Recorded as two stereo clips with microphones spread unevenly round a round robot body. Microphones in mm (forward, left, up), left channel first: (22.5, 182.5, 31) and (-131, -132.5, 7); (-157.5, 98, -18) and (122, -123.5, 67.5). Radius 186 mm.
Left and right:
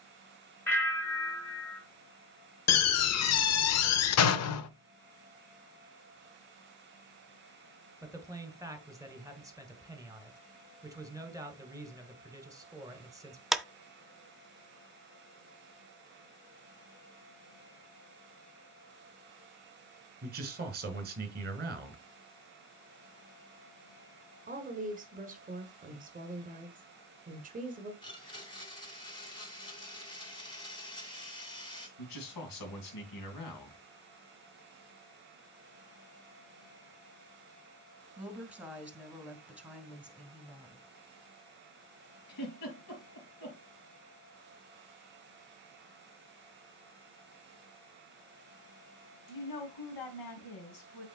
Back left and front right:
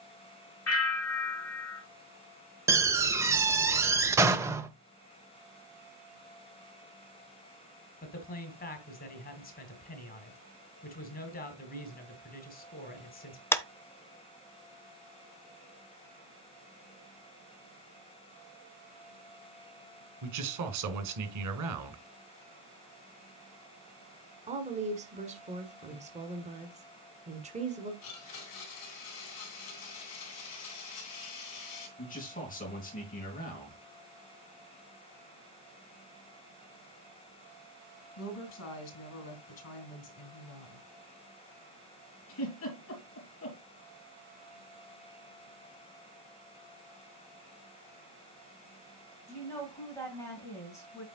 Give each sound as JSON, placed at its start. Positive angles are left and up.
{"t": 0.7, "sound": "a bell", "azimuth_deg": 150, "distance_m": 1.7}
{"t": 2.7, "sound": "a door slam", "azimuth_deg": 55, "distance_m": 0.7}
{"t": 8.0, "sound": "a man speaking", "azimuth_deg": 170, "distance_m": 1.8}
{"t": 13.5, "sound": "a clap", "azimuth_deg": 165, "distance_m": 0.7}
{"t": 20.2, "sound": "a man speaking", "azimuth_deg": -65, "distance_m": 1.9}
{"t": 24.5, "sound": "a woman speaking", "azimuth_deg": -115, "distance_m": 1.6}
{"t": 28.0, "sound": "a blender", "azimuth_deg": 140, "distance_m": 3.0}
{"t": 32.0, "sound": "a man speaking", "azimuth_deg": 80, "distance_m": 3.0}
{"t": 38.2, "sound": "a woman speaking", "azimuth_deg": 160, "distance_m": 2.0}
{"t": 42.3, "sound": "a giggle", "azimuth_deg": 90, "distance_m": 4.0}
{"t": 49.3, "sound": "a woman speaking", "azimuth_deg": 65, "distance_m": 3.5}